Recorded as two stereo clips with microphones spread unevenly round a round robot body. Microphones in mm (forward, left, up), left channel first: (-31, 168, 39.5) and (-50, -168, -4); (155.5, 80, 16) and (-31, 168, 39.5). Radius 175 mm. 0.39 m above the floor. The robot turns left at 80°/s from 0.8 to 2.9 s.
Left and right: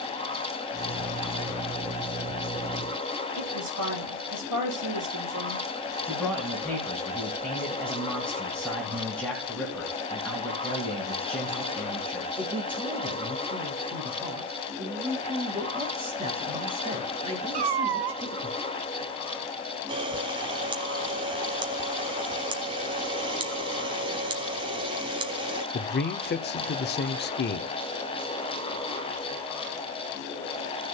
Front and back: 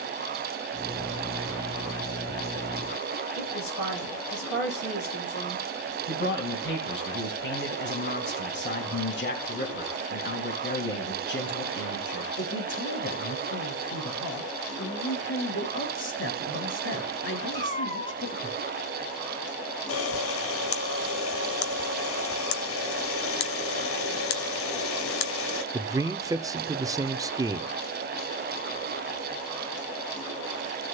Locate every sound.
3.4 s a woman speaking: 45° right, 8 m
6.1 s a man speaking: 5° right, 3.5 m
12.4 s a man speaking: 20° right, 3.5 m
17.5 s a cat meowing: 100° right, 1.4 m
19.9 s a camera shutter: 15° right, 0.9 m
25.7 s a man speaking: 90° left, 0.8 m